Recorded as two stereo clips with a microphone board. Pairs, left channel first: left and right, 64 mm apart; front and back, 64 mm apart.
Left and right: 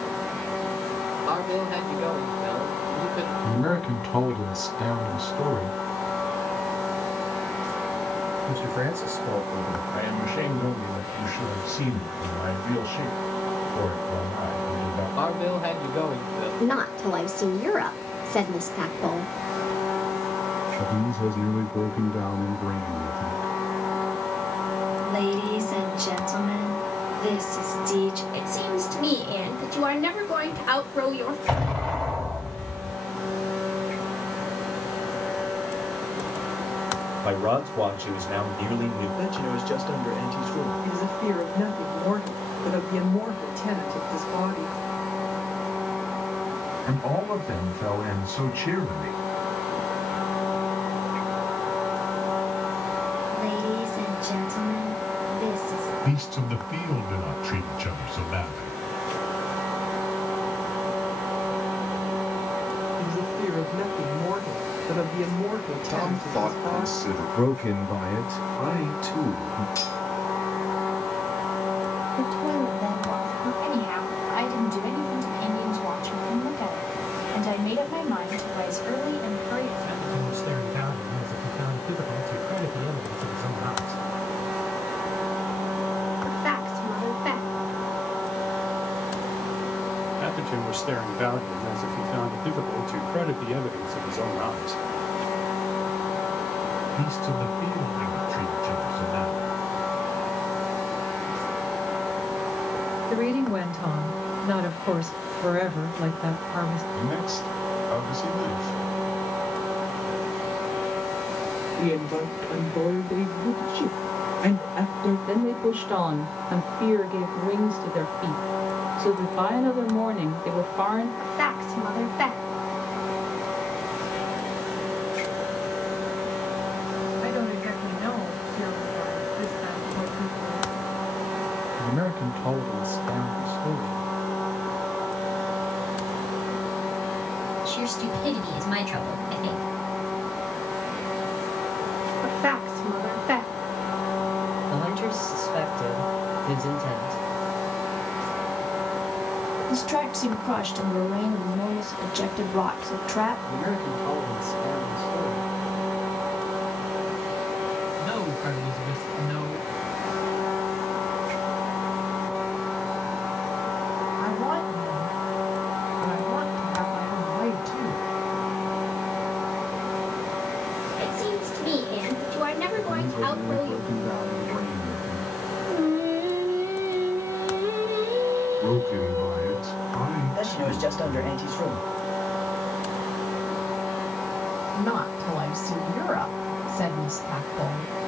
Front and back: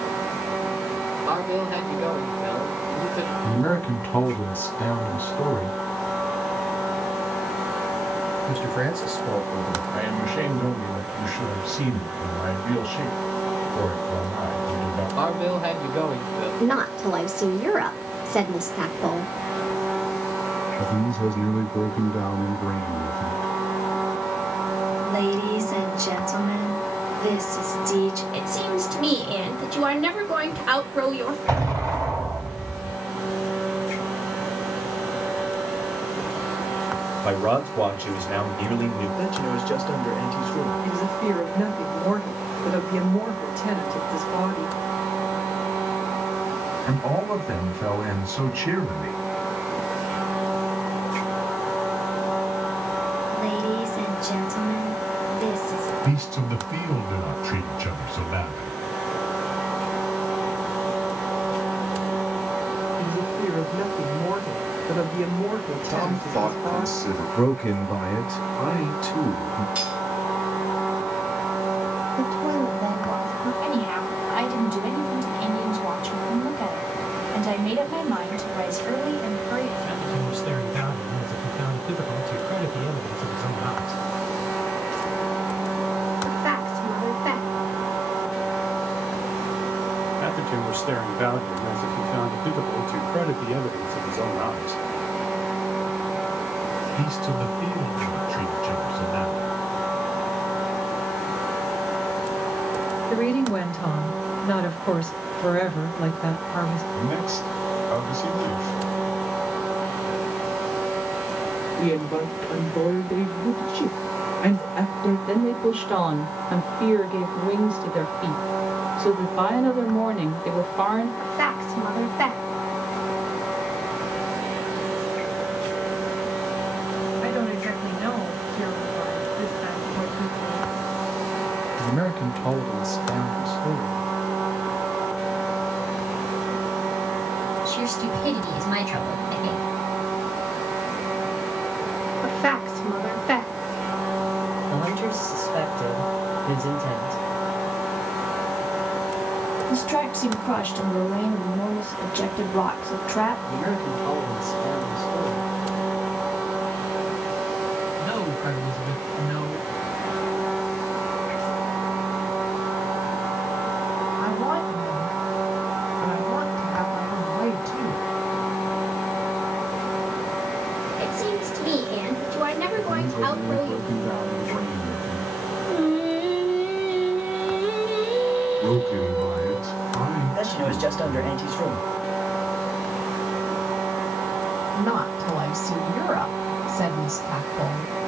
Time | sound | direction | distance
1.3 | a man speaking | 150° right | 1.4 m
3.4 | a man speaking | 15° left | 1.2 m
8.5 | a man speaking | 110° right | 1.9 m
9.9 | a man speaking | 125° left | 2 m
15.2 | a man speaking | 125° left | 0.9 m
16.6 | a woman speaking | 130° left | 0.8 m
20.8 | a man speaking | 65° left | 1.0 m
25.0 | a woman speaking | 160° right | 1.6 m
28.3 | a woman speaking | 105° left | 2 m
31.5 | an explosion | straight behind | 2.5 m
37.2 | a man speaking | 125° right | 1.4 m
39.2 | a man speaking | 40° left | 0.8 m
40.8 | a woman speaking | 115° left | 1.8 m
46.9 | a man speaking | 140° left | 2 m
53.3 | a woman speaking | 110° right | 1.2 m
56.0 | a man speaking | 175° left | 2.5 m
63.0 | a woman speaking | 150° right | 0.9 m
65.9 | a man speaking | 170° left | 1.7 m
67.3 | a man speaking | 60° left | 1.1 m
69.8 | cutlery clinking | 110° left | 1.2 m
72.2 | a woman speaking | 175° left | 1.7 m
73.6 | a woman speaking | 120° left | 2 m
79.8 | a man speaking | 115° right | 1.8 m
86.2 | a woman speaking | 170° right | 1.9 m
90.2 | a man speaking | 165° right | 1.1 m
97.0 | a man speaking | 110° left | 2 m
103.1 | a woman speaking | 35° right | 0.8 m
107.0 | a man speaking | 175° left | 2.5 m
111.8 | a woman speaking | 65° left | 0.9 m
115.3 | a woman speaking | 130° right | 0.8 m
121.2 | a woman speaking | 165° right | 2 m
127.2 | a woman speaking | 100° left | 1.8 m
131.8 | a man speaking | 85° right | 0.9 m
137.7 | a woman speaking | straight behind | 2.5 m
142.2 | a woman speaking | 70° right | 0.9 m
144.7 | a man speaking | 155° left | 1.1 m
149.7 | a woman speaking | 15° left | 1.3 m
153.5 | a man speaking | 90° left | 1.3 m
158.0 | a man speaking | 175° right | 2.5 m
164.2 | a woman speaking | straight behind | 2.5 m
171.0 | a woman speaking | 140° left | 1.1 m
172.8 | a man speaking | 140° left | 1.3 m
175.7 | singing | 115° right | 1.0 m
178.6 | a man speaking | 170° left | 2 m
180.3 | a man speaking | 125° left | 2 m
184.8 | a woman speaking | 145° left | 2 m